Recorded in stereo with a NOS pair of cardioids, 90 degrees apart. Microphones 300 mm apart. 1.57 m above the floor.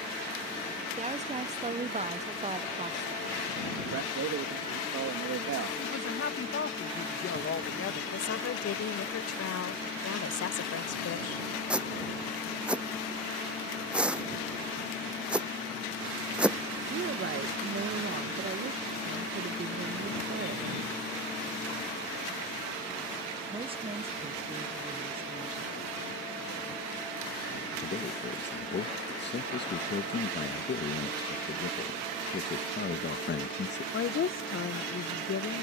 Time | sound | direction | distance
1.0 | a woman speaking | 25° right | ?
3.9 | a man speaking | 65° right | ?
5.8 | a woman speaking | 45° left | ?
8.1 | a woman speaking | 60° left | ?
11.7 | footsteps | 5° right | ?
16.9 | a woman speaking | 45° right | ?
23.5 | a woman speaking | 20° right | ?
27.8 | a man speaking | 35° left | ?
33.9 | a woman speaking | 45° left | ?